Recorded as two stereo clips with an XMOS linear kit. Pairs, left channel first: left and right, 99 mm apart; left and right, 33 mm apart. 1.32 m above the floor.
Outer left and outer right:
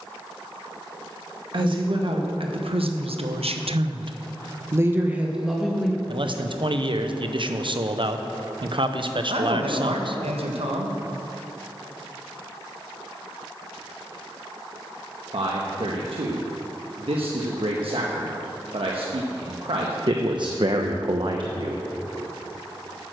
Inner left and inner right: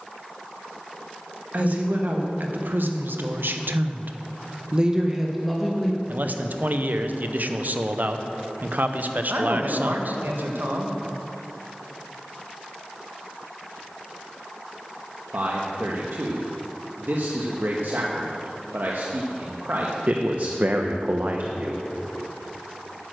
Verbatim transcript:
As he went out at the prison's door, she turned. Later had lovingly... In less than twenty years, the edition was sold out, and copies fetched large sums. Answered Tom. five thirty-two. This is a great sacrament, but I speak in Christ. It was very polite of you.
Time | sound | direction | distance
1.5 | a woman speaking | 55° right (ahead or behind) | 1.9 m
6.1 | a man speaking | 55° right (ahead or behind) | 0.8 m
9.3 | a man speaking | 80° right | 1.7 m
15.3 | a man speaking | 70° right (ahead or behind) | 1.2 m
20.1 | a man speaking | 50° right (ahead or behind) | 0.8 m